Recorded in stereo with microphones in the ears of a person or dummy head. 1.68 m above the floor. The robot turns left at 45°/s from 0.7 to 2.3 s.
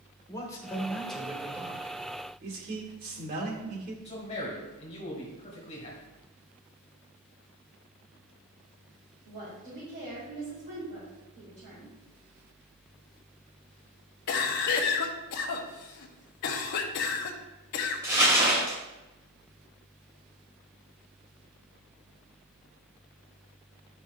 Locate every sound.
0.3 s a man speaking: 20° left, 1.6 m; by 4.0 s 55° right, 1.6 m
4.0 s a man speaking: 35° left (ahead or behind), 2 m
9.2 s a woman speaking: 55° right (ahead or behind), 2.5 m
14.3 s a cough: 55° left (ahead or behind), 0.9 m
18.0 s crumpling: 20° right (ahead or behind), 1.9 m